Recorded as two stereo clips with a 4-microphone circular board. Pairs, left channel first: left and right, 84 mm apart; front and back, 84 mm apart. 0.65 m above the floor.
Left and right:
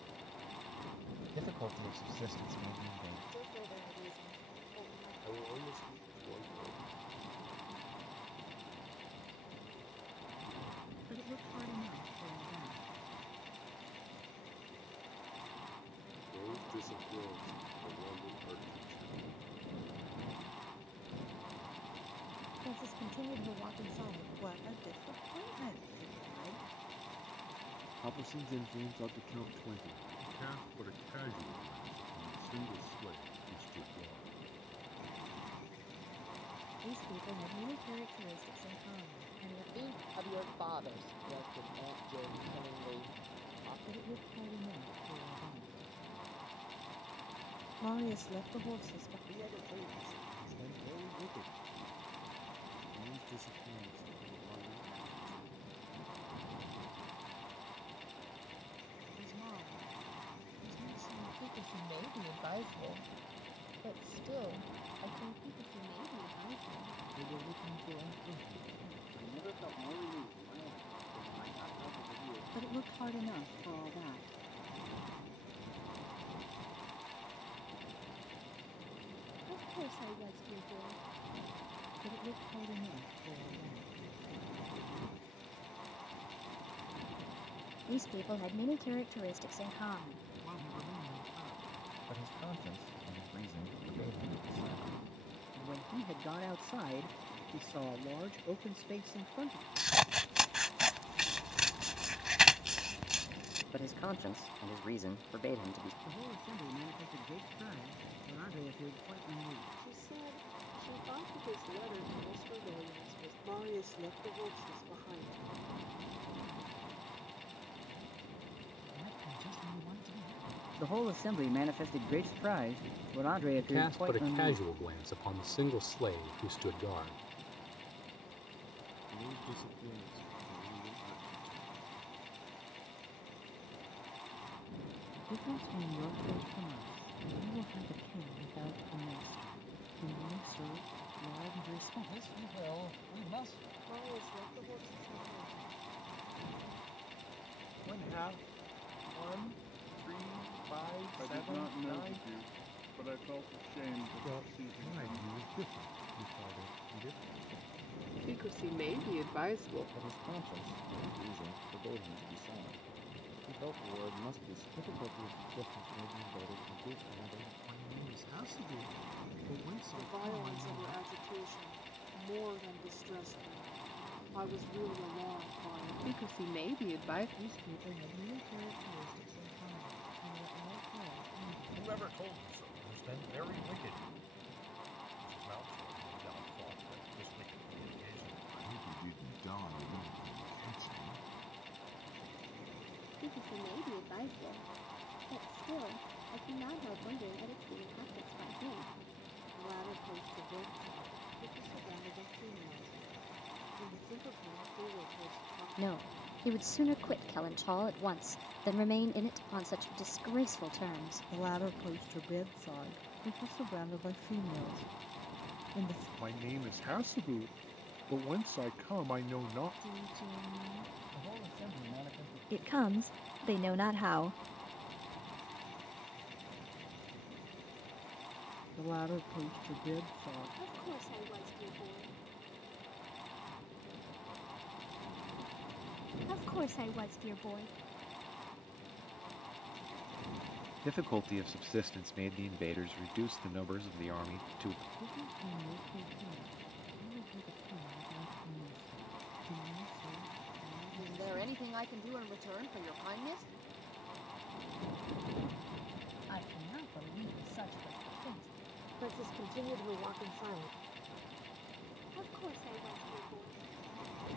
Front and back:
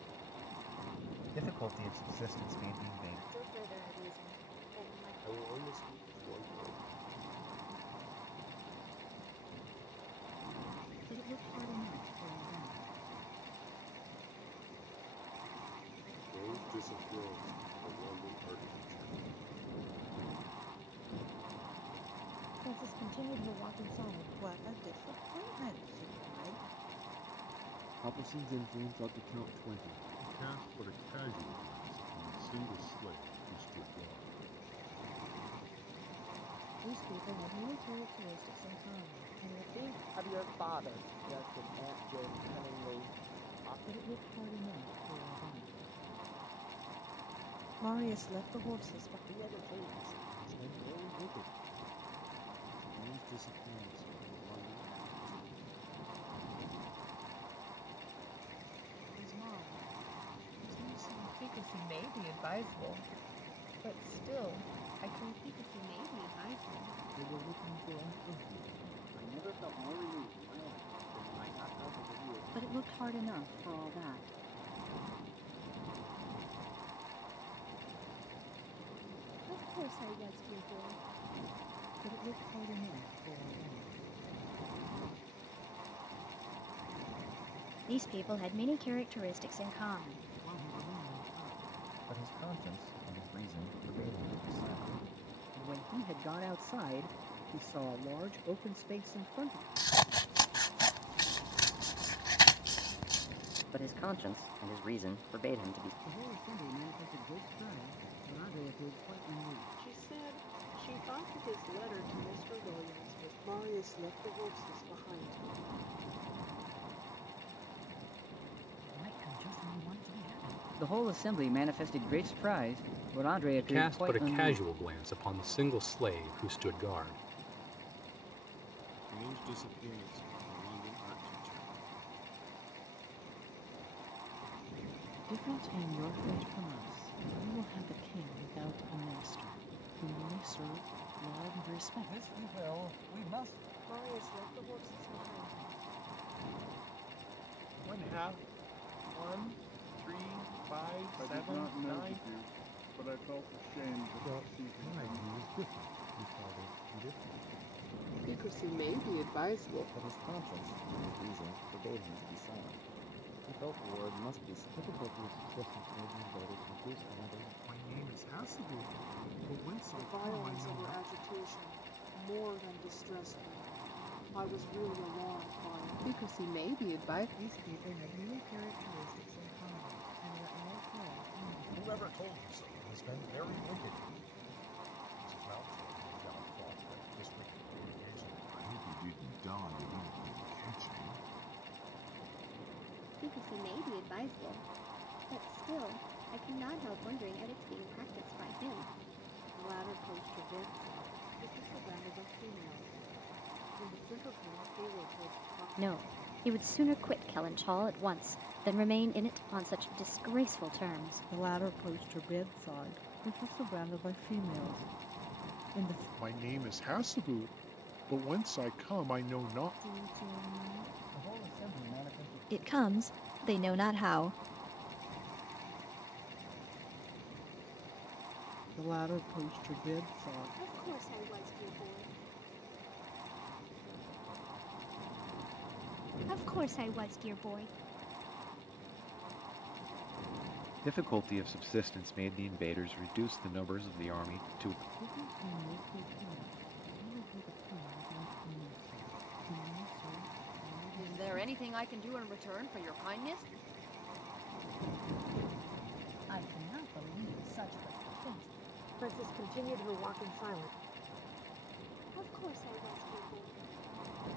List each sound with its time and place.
1.4 s a man speaking: 60° right; by 3.2 s 50° right
3.3 s a woman speaking: 120° left
5.2 s a man speaking: 40° left
11.1 s a woman speaking: 15° right
16.3 s a man speaking: 45° left
22.6 s a woman speaking: 30° right
24.4 s a woman speaking: 145° left
28.0 s a man speaking: straight behind
30.2 s a man speaking: 30° left
36.8 s a woman speaking: 155° right
39.8 s a woman speaking: 115° right
43.9 s a woman speaking: 65° right
47.8 s a woman speaking: 80° left
49.3 s a man speaking: 40° right
52.9 s a man speaking: 35° right
59.1 s a woman speaking: 140° right
61.4 s a woman speaking: 75° right
65.4 s a woman speaking: 90° right
67.2 s a man speaking: 50° right
69.2 s a man speaking: 125° left
72.5 s a woman speaking: 110° left
79.5 s a woman speaking: 135° right
82.0 s a woman speaking: 45° right
87.9 s a woman speaking: 75° left
90.4 s a man speaking: 5° right
92.1 s a man speaking: 40° left
95.5 s a man speaking: 150° right
99.8 s scissors: 5° right
103.7 s a man speaking: 55° left
106.0 s a man speaking: 15° right
109.8 s a woman speaking: 75° right
113.4 s a woman speaking: 140° right
118.8 s a man speaking: 115° right
120.8 s a man speaking: 110° right
123.6 s a man speaking: 80° left
129.1 s a man speaking: 85° left
135.3 s a woman speaking: 110° left
142.1 s a man speaking: 120° left
143.9 s a woman speaking: 100° right
147.8 s a man speaking: 115° left
151.2 s a man speaking: straight ahead
154.2 s a man speaking: 150° right
158.3 s a woman speaking: 15° right
159.9 s a man speaking: 55° right
164.8 s a man speaking: 25° right
167.7 s a man speaking: 60° right
169.9 s a woman speaking: 40° right
176.1 s a woman speaking: 20° left
177.4 s a woman speaking: 120° right
181.8 s a man speaking: 25° right
188.5 s a man speaking: 135° left
193.2 s a woman speaking: 80° left
199.6 s a woman speaking: 115° right
205.8 s a woman speaking: 120° left
211.3 s a woman speaking: 50° left
216.2 s a man speaking: 100° right
219.8 s a woman speaking: 115° right
221.1 s a man speaking: 40° right
222.5 s a woman speaking: 105° right
228.8 s a woman speaking: 85° left
230.6 s a woman speaking: 45° left
236.3 s a woman speaking: 100° left
240.8 s a man speaking: 40° right
245.0 s a woman speaking: 5° right
251.0 s a woman speaking: 105° right
256.3 s a woman speaking: 135° left
259.0 s a woman speaking: 75° right
262.1 s a woman speaking: 20° right